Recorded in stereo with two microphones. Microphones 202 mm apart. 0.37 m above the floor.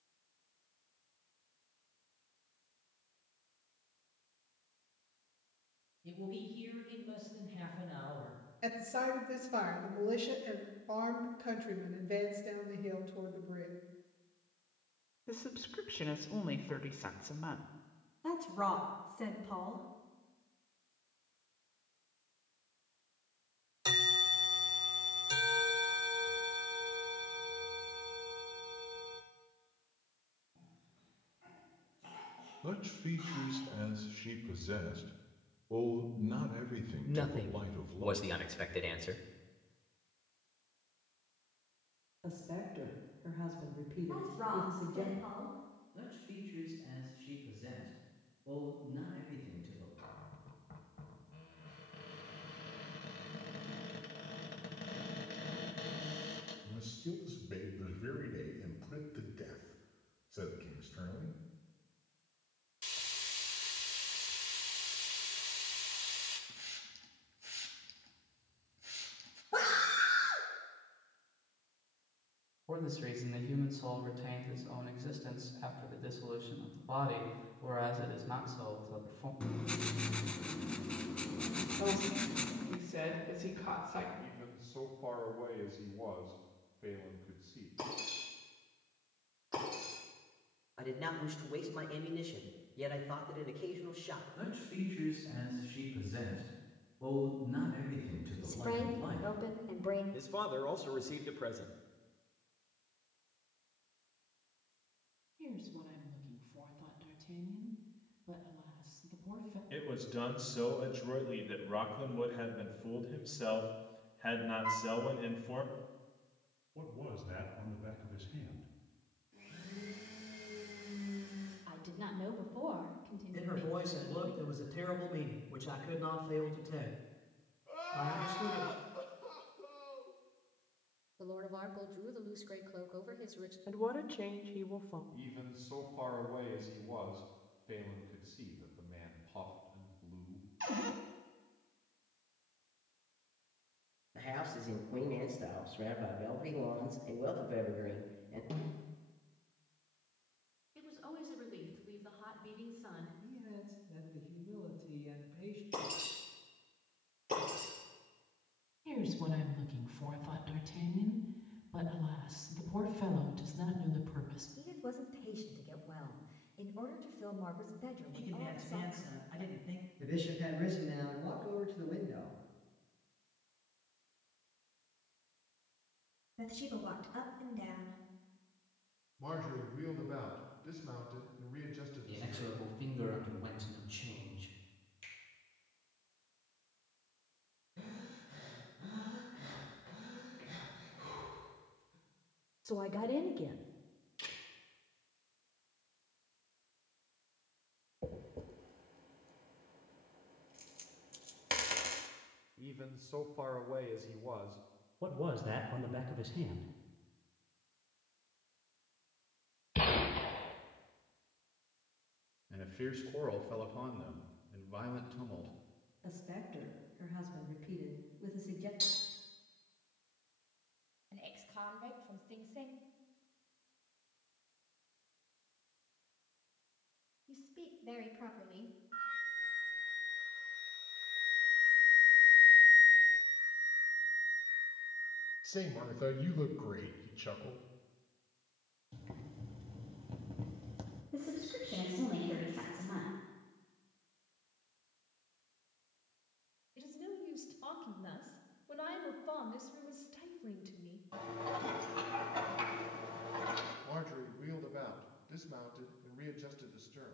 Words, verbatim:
At the sight of this fire, the militia and armed countrymen advanced down the hill toward the brig. The subscription is only thirty cents a month. That's rot, said Paul. Such features as she possessed, owed not everything Nothing, to the light of love, was the unexpected answer. A spectre, her husband repeated. That's wrong, with a said Paul. Such features as she possessed, owed not everything to the light. Must steal this babe this very day and put it to death, said the king sternly. For this reason, the human soul retains its own existence after the dissolution of the body, whereas it is not so with other forms. Elsie, he said, as he caught sight. Even so far away as he was, Phelan could see. I did not wish to waste my ammunition, yet I thought that an occasional shot. Such features as she possessed owed not everything to the Spray, light of life. Open, and bring. His father also received a present. Here's what I'm looking for, thought D'Artagnan. But alas, the poor fellow. It was done so adroitly that Roquelain would have been fooled himself, had not Selwyn informed. What was that on the back of his hand? I did not know before, continued. In her voice and look there was a terrible meaning, which I could not fail to tell. I understood it. The Lord of Arkell drew the loose grey cloak over his rich. And what a change he will find. Even so far away as he was, Phelan could see that the man puffed and blew. The house is in Queen Anne style, surrounded by velvety lawns, a wealth of evergreen, and it was always a relief to leave the hot beating sun. Yet that the humility and patience. Here's what I'm looking for, thought D'Artagnan. But alas, the poor fellow does not know the purpose. Edith was impatient to get well, in order to fill Margaret's bedroom with all the soft. Uh, I didn't think. The bishop had risen now and walked over to the window. Bathsheba walked up and down. Marjorie wheeled about, dismounted, and readjusted the, the inexorable finger underwent no change. So I got in again. Even so far away as he was. What was that on the back of his hand? And a fierce quarrel fell upon them, in violent tumult. A spectre, her husband repeated, with a suggestion. An ex-convict from Sing Sing. You speak very properly. Say, Martha, you look great, he chuckled. The subscription is only thirty cents a month. It is no use talking thus. When I am with Fawn, this room is stifling to me. Marjorie wheeled about, dismounted, and readjusted the stirrup.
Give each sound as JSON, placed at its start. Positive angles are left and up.
{"t": 6.0, "sound": "a man speaking", "side_deg": -75, "distance_m": 7.0}
{"t": 8.6, "sound": "a woman speaking", "side_deg": -45, "distance_m": 1.8}
{"t": 15.3, "sound": "a woman speaking", "side_deg": 10, "distance_m": 0.8}
{"t": 18.2, "sound": "a woman speaking", "side_deg": 5, "distance_m": 3.0}
{"t": 23.9, "sound": "a bell", "side_deg": -20, "distance_m": 0.7}
{"t": 30.6, "sound": "a cough", "side_deg": -70, "distance_m": 3.5}
{"t": 32.6, "sound": "a man speaking", "side_deg": -25, "distance_m": 1.2}
{"t": 37.1, "sound": "a man speaking", "side_deg": 5, "distance_m": 1.1}
{"t": 42.2, "sound": "a woman speaking", "side_deg": -35, "distance_m": 1.6}
{"t": 44.1, "sound": "a woman speaking", "side_deg": -15, "distance_m": 4.0}
{"t": 45.9, "sound": "a man speaking", "side_deg": -50, "distance_m": 4.5}
{"t": 50.0, "sound": "a cupboard door", "side_deg": 55, "distance_m": 1.4}
{"t": 56.6, "sound": "a man speaking", "side_deg": 5, "distance_m": 2.0}
{"t": 62.8, "sound": "frying", "side_deg": 40, "distance_m": 1.8}
{"t": 66.5, "sound": "a hiss", "side_deg": -15, "distance_m": 1.3}
{"t": 69.5, "sound": "a scream", "side_deg": 15, "distance_m": 1.8}
{"t": 72.7, "sound": "a man speaking", "side_deg": -20, "distance_m": 3.0}
{"t": 79.4, "sound": "writing", "side_deg": 5, "distance_m": 0.6}
{"t": 81.8, "sound": "a woman speaking", "side_deg": -45, "distance_m": 3.5}
{"t": 84.1, "sound": "a man speaking", "side_deg": -15, "distance_m": 1.7}
{"t": 87.8, "sound": "breaking glass", "side_deg": -20, "distance_m": 6.0}
{"t": 90.8, "sound": "a man speaking", "side_deg": 0, "distance_m": 1.7}
{"t": 94.3, "sound": "a man speaking", "side_deg": -15, "distance_m": 5.0}
{"t": 98.4, "sound": "a woman speaking", "side_deg": 20, "distance_m": 1.5}
{"t": 100.1, "sound": "a man speaking", "side_deg": 15, "distance_m": 1.0}
{"t": 105.4, "sound": "a woman speaking", "side_deg": -45, "distance_m": 3.0}
{"t": 109.7, "sound": "a man speaking", "side_deg": 5, "distance_m": 2.0}
{"t": 114.6, "sound": "a piano", "side_deg": -30, "distance_m": 2.0}
{"t": 116.8, "sound": "a man speaking", "side_deg": -55, "distance_m": 4.0}
{"t": 119.3, "sound": "a blender", "side_deg": -70, "distance_m": 5.0}
{"t": 121.7, "sound": "a woman speaking", "side_deg": -35, "distance_m": 1.9}
{"t": 123.3, "sound": "a man speaking", "side_deg": 15, "distance_m": 3.5}
{"t": 127.7, "sound": "crying", "side_deg": 5, "distance_m": 2.0}
{"t": 131.2, "sound": "a woman speaking", "side_deg": -20, "distance_m": 1.0}
{"t": 133.7, "sound": "a woman speaking", "side_deg": 10, "distance_m": 0.9}
{"t": 135.1, "sound": "a man speaking", "side_deg": -30, "distance_m": 2.0}
{"t": 140.6, "sound": "a cupboard door", "side_deg": -70, "distance_m": 1.0}
{"t": 144.2, "sound": "a man speaking", "side_deg": -45, "distance_m": 3.0}
{"t": 148.5, "sound": "a snare drum", "side_deg": -40, "distance_m": 4.5}
{"t": 150.8, "sound": "a woman speaking", "side_deg": -10, "distance_m": 4.0}
{"t": 153.2, "sound": "a man speaking", "side_deg": -30, "distance_m": 5.0}
{"t": 155.7, "sound": "breaking glass", "side_deg": -45, "distance_m": 5.5}
{"t": 158.8, "sound": "a woman speaking", "side_deg": -5, "distance_m": 4.0}
{"t": 164.6, "sound": "a woman speaking", "side_deg": 15, "distance_m": 2.0}
{"t": 168.1, "sound": "a man speaking", "side_deg": -30, "distance_m": 6.0}
{"t": 170.0, "sound": "a man speaking", "side_deg": -75, "distance_m": 5.0}
{"t": 176.4, "sound": "a woman speaking", "side_deg": -75, "distance_m": 3.0}
{"t": 179.2, "sound": "a man speaking", "side_deg": 0, "distance_m": 3.5}
{"t": 182.1, "sound": "a man speaking", "side_deg": -30, "distance_m": 4.0}
{"t": 185.0, "sound": "a finger snap", "side_deg": -80, "distance_m": 6.0}
{"t": 187.8, "sound": "breathing", "side_deg": -80, "distance_m": 6.5}
{"t": 192.7, "sound": "a woman speaking", "side_deg": 20, "distance_m": 0.8}
{"t": 194.2, "sound": "a camera shutter", "side_deg": 25, "distance_m": 3.0}
{"t": 198.0, "sound": "a dropped coin", "side_deg": -45, "distance_m": 1.0}
{"t": 202.6, "sound": "a man speaking", "side_deg": -15, "distance_m": 0.8}
{"t": 205.0, "sound": "a man speaking", "side_deg": -30, "distance_m": 0.9}
{"t": 209.8, "sound": "a gunshot", "side_deg": 40, "distance_m": 2.5}
{"t": 212.5, "sound": "a man speaking", "side_deg": 0, "distance_m": 1.3}
{"t": 216.0, "sound": "a woman speaking", "side_deg": -45, "distance_m": 5.5}
{"t": 218.8, "sound": "tapping", "side_deg": -65, "distance_m": 5.0}
{"t": 221.1, "sound": "a woman speaking", "side_deg": -35, "distance_m": 1.8}
{"t": 227.3, "sound": "a woman speaking", "side_deg": -5, "distance_m": 2.5}
{"t": 228.9, "sound": "a flute", "side_deg": 40, "distance_m": 1.7}
{"t": 235.4, "sound": "a man speaking", "side_deg": 20, "distance_m": 1.5}
{"t": 238.9, "sound": "boiling", "side_deg": -30, "distance_m": 1.0}
{"t": 241.1, "sound": "a woman speaking", "side_deg": -10, "distance_m": 4.0}
{"t": 246.8, "sound": "a woman speaking", "side_deg": 40, "distance_m": 1.6}
{"t": 251.1, "sound": "dishes clattering", "side_deg": -25, "distance_m": 1.4}
{"t": 253.8, "sound": "a man speaking", "side_deg": -55, "distance_m": 1.6}